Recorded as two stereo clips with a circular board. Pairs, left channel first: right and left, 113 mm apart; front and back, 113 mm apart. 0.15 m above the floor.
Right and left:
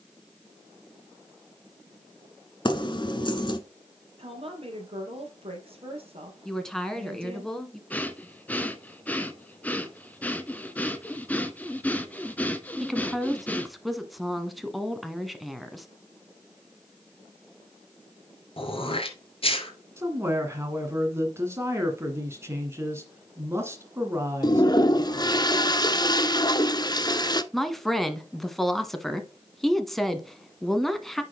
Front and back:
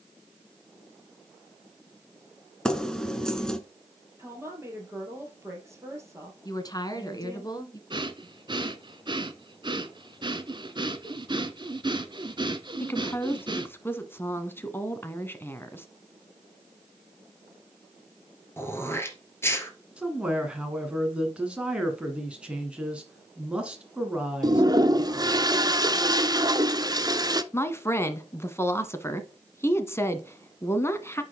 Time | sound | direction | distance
2.6 | keys jangling | 80° right | 1.2 m
4.2 | a woman speaking | 115° left | 3.5 m
6.5 | a woman speaking | 10° right | 1.5 m
7.9 | breathing | 160° right | 1.0 m
12.8 | a woman speaking | straight ahead | 1.0 m
18.6 | throat clearing | 65° right | 2 m
20.0 | a man speaking | 115° left | 1.6 m
24.4 | a toilet flushing | 135° right | 0.6 m
27.5 | a man speaking | 5° right | 1.0 m